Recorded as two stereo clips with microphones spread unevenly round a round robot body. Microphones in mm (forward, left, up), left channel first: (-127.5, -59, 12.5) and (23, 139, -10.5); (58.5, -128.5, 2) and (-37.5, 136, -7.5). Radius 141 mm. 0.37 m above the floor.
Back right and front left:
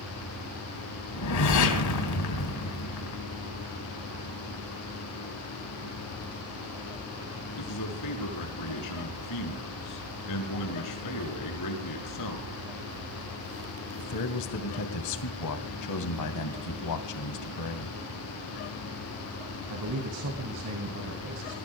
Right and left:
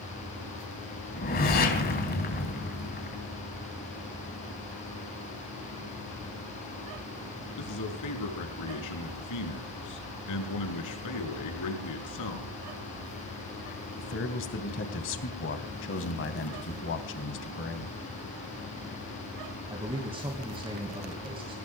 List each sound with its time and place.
1.1 s a whoosh: 130° right, 3.5 m
7.6 s a man speaking: 100° right, 5 m
14.0 s a man speaking: 120° right, 2.5 m
19.7 s a man speaking: 35° left, 3 m